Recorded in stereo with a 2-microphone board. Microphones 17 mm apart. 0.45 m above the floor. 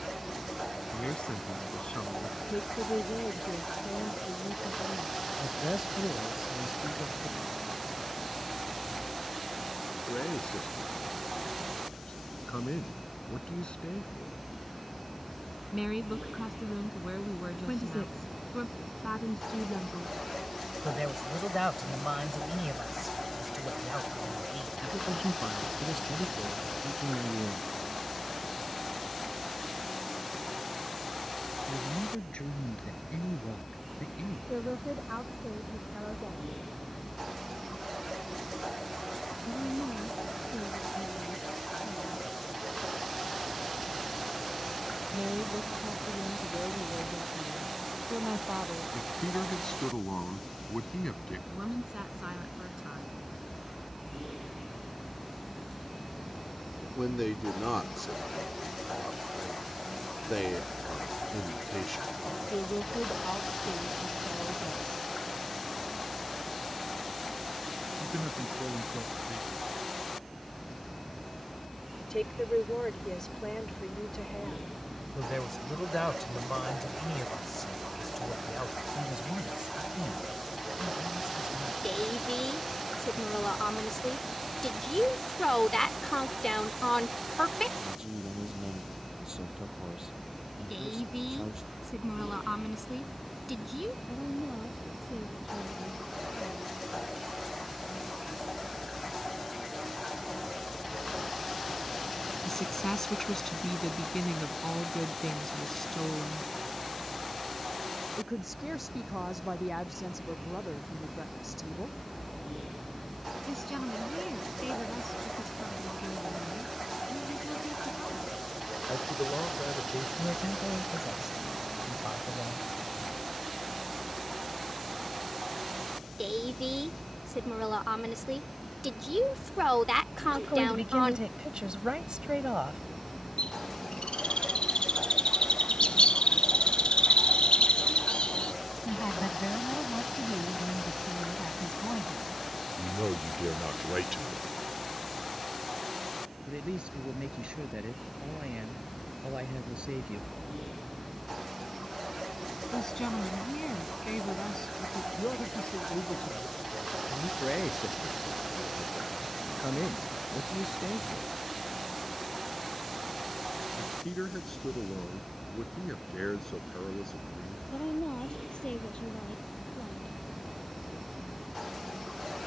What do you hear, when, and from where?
0.9 s a man speaking: 75° left (ahead or behind)
2.5 s a woman speaking: 85° left
5.4 s a man speaking: 25° right (ahead or behind)
10.1 s a man speaking: 75° left (ahead or behind)
15.7 s a woman speaking: 15° right (ahead or behind)
17.7 s a woman speaking: 25° left (ahead or behind)
20.8 s a man speaking: centre (ahead or behind)
24.8 s a man speaking: centre (ahead or behind)
31.7 s a man speaking: 80° left
34.5 s a woman speaking: 20° right (ahead or behind)
39.4 s a woman speaking: centre (ahead or behind)
45.1 s a woman speaking: 85° right
48.9 s a man speaking: 35° left (ahead or behind)
51.5 s a woman speaking: 45° right (ahead or behind)
57.0 s a man speaking: 5° left (ahead or behind)
62.5 s a woman speaking: 70° left (ahead or behind)
68.0 s a man speaking: 75° right (ahead or behind)
72.1 s a woman speaking: 35° left (ahead or behind)
75.2 s a man speaking: 15° left (ahead or behind)
79.0 s a woman speaking: 55° right (ahead or behind)
81.8 s a woman speaking: 25° left (ahead or behind)
87.8 s a man speaking: 35° right (ahead or behind)
90.7 s a woman speaking: 10° right (ahead or behind)
94.0 s a woman speaking: centre (ahead or behind)
102.5 s a woman speaking: 25° left (ahead or behind)
108.2 s a woman speaking: 5° right (ahead or behind)
113.5 s a woman speaking: 15° left (ahead or behind)
118.9 s a man speaking: 45° left (ahead or behind)
120.2 s a man speaking: 15° right (ahead or behind)
126.2 s a woman speaking: 5° right (ahead or behind)
130.3 s a woman speaking: 60° right (ahead or behind)
133.4 s a bird: 85° left
138.8 s a woman speaking: 65° left (ahead or behind)
142.8 s a man speaking: 10° right (ahead or behind)
146.5 s a man speaking: 85° right
152.7 s a woman speaking: 35° left (ahead or behind)
155.1 s a man speaking: 75° left (ahead or behind)
157.4 s a man speaking: 10° right (ahead or behind)
163.8 s a man speaking: 25° left (ahead or behind)
167.7 s a woman speaking: 65° left (ahead or behind)